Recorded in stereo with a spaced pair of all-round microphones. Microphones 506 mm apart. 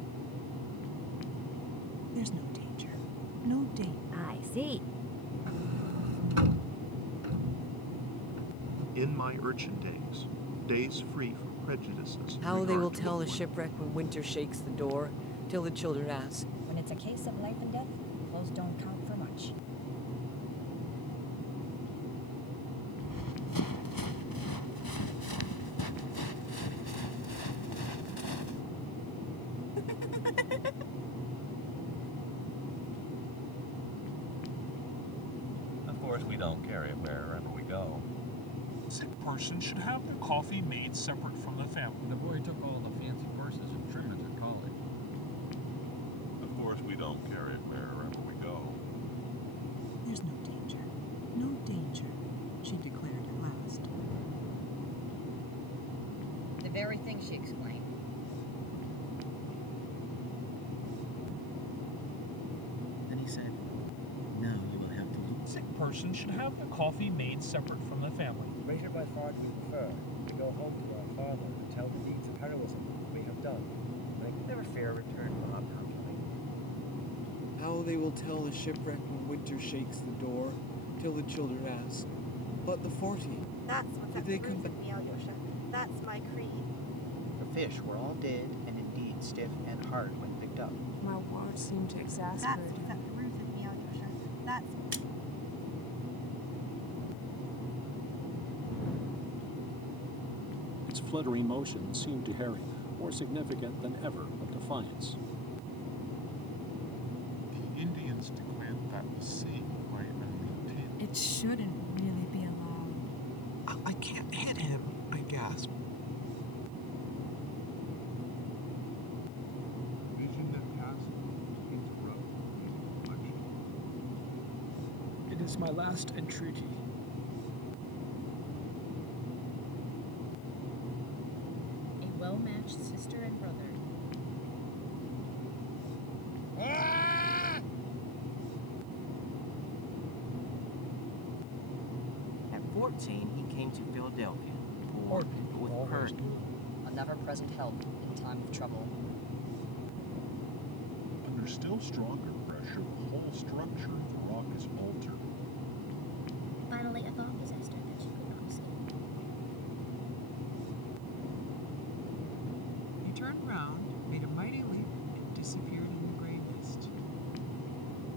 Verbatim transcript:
There's no danger. No danger. I see. In my urchin days, days free from prejudices. How they will tell the shipwreck when winter shakes the door, till the children ask. When it's a case of life and death, clothes don't count for much. Of course, we don't carry a bear wherever we go. Sick person should have their coffee made separate from the family. The boy took all the fancy courses in Truman at college. Of course, we don't carry a bear wherever we go. There's no danger. No danger, she declared at last. The very thing she explained. Then he said, now you will have to leave. Sick person should have their coffee made separate from the family. Greater by far do we prefer to go home to our father and tell the deeds of heroism we have done. Like never fear return will not come to me. How they will tell the shipwreck when winter shakes the door, till the children ask, but the forty? That's what's at the root of me, Alyosha. That's my creed. The fish were all dead and indeed stiff and hard when picked up. My watch seemed to exasperate That's what's at the root of me, Alyosha. That's... Its fluttering motion seemed to Harry more significant than ever of defiance. The Indians declared that the sea might only tame. It shouldn't really be allowed. I, I can't hit him, I gasped. Vision that passed interrupt reflection. It is my last entreaty. Well-matched sister and brother. Ah! At fourteen, he came to Philadelphia, poor but with courage. A never-present help in time of trouble. Under still stronger pressure, the whole structure of the rock is altered. Finally, a thought possessed her that she could not escape. Turned round, made a mighty leap, and disappeared in the gray mist.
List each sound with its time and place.
2.1 s a woman speaking: 40° right (ahead or behind)
4.1 s a woman speaking: 5° right (ahead or behind)
5.5 s a sliding door: 70° right (ahead or behind)
8.9 s a man speaking: 30° right (ahead or behind)
12.4 s a man speaking: centre (ahead or behind)
16.7 s a woman speaking: 55° left (ahead or behind)
23.0 s running footsteps: 35° left (ahead or behind); by 28.6 s 45° left (ahead or behind)
29.8 s laughter: 45° left (ahead or behind)
35.9 s a man speaking: 75° right (ahead or behind)
38.9 s a man speaking: 45° left (ahead or behind)
42.0 s a man speaking: 30° right (ahead or behind)
46.4 s a man speaking: 60° left (ahead or behind)
50.0 s a woman speaking: 25° left (ahead or behind)
56.6 s a woman speaking: 65° right (ahead or behind)
63.1 s a man speaking: 45° left (ahead or behind)
65.5 s a man speaking: 50° left (ahead or behind)
68.7 s a man speaking: 65° right (ahead or behind)
74.4 s a man speaking: 75° right (ahead or behind)
77.6 s a man speaking: 15° left (ahead or behind)
83.7 s a woman speaking: 70° right (ahead or behind)
87.4 s a man speaking: 70° right (ahead or behind)
91.0 s a woman speaking: 45° left (ahead or behind)
92.4 s a woman speaking: 50° right (ahead or behind)
94.9 s a splash: 85° right
100.9 s a man speaking: 10° right (ahead or behind)
107.5 s a man speaking: 50° right (ahead or behind)
111.0 s a woman speaking: 40° left (ahead or behind)
113.7 s a woman speaking: 40° left (ahead or behind)
120.0 s a man speaking: 65° left (ahead or behind)
125.3 s a man speaking: 20° right (ahead or behind)
132.0 s a woman speaking: 80° left
136.6 s a scream: 15° left (ahead or behind)
142.5 s a man speaking: 45° left (ahead or behind)
145.1 s a man speaking: 85° right
146.8 s a man speaking: 55° right (ahead or behind)
151.2 s a man speaking: 55° right (ahead or behind)
156.7 s a woman speaking: 20° right (ahead or behind)
163.0 s a woman speaking: 65° left (ahead or behind)